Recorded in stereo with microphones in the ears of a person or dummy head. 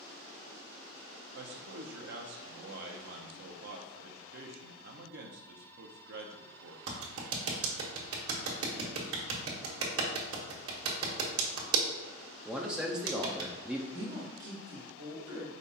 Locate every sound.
1.3 s a man speaking: 60° right (ahead or behind), 0.8 m
6.9 s a clap: 85° right, 1.2 m
12.4 s a man speaking: centre (ahead or behind), 0.5 m
13.9 s a woman speaking: 60° right (ahead or behind), 1.6 m